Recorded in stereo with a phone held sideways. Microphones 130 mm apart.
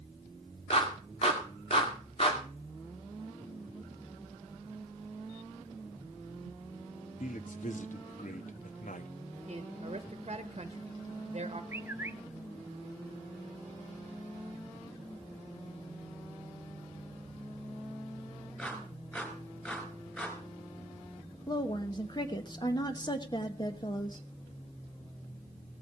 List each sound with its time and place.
0.7 s a clap: 50° left (ahead or behind), 2.5 m
7.2 s a man speaking: 70° left (ahead or behind), 1.0 m
9.5 s a man speaking: 55° right (ahead or behind), 0.9 m
11.7 s a bird: 20° right (ahead or behind), 0.5 m
18.6 s a clap: 15° left (ahead or behind), 4.5 m
21.5 s a woman speaking: 35° left (ahead or behind), 1.2 m